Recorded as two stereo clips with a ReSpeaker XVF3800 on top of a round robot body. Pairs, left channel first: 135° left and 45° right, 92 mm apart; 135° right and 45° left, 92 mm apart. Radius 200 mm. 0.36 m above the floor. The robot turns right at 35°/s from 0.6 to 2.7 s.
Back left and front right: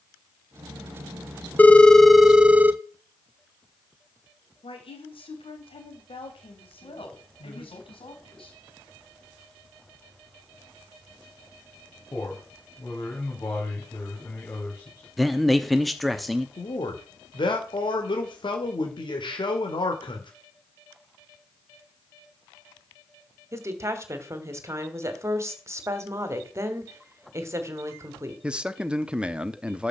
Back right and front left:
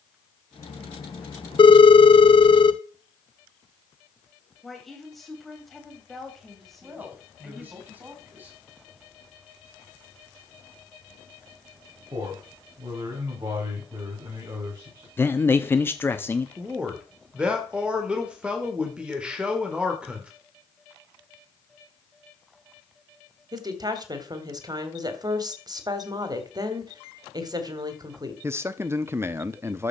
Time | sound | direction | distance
1.6 | a phone ringing | 155° right | 1.1 m
4.6 | a woman speaking | 135° left | 4 m
6.8 | a woman speaking | 115° left | 4.5 m
12.1 | a man speaking | 85° left | 4.5 m
15.2 | a man speaking | 135° right | 1.2 m
16.6 | a man speaking | 120° left | 2.5 m
23.5 | a woman speaking | 10° left | 2.5 m
28.4 | a man speaking | 25° left | 1.1 m